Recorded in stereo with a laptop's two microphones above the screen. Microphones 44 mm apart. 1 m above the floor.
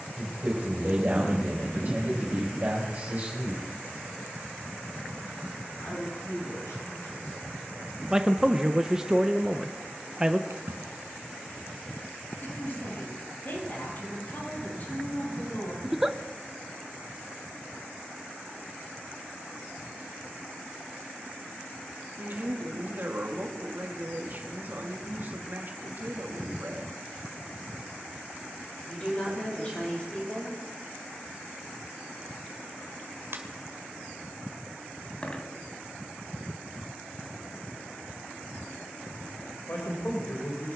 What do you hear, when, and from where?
0.2 s a man speaking: 35° right (ahead or behind), 4 m
5.8 s a man speaking: 90° left, 7 m
8.1 s a man speaking: 15° right (ahead or behind), 0.7 m
10.5 s a splash: 65° right (ahead or behind), 1.9 m
12.4 s a woman speaking: 50° left (ahead or behind), 8.5 m
15.8 s a giggle: 10° right (ahead or behind), 0.9 m
22.2 s a woman speaking: 45° right (ahead or behind), 2 m
28.9 s a woman speaking: 30° left (ahead or behind), 3 m
33.3 s a ringtone: 65° right (ahead or behind), 2 m
35.2 s a dropped coin: 25° left (ahead or behind), 1.7 m
39.7 s a man speaking: 60° left (ahead or behind), 4 m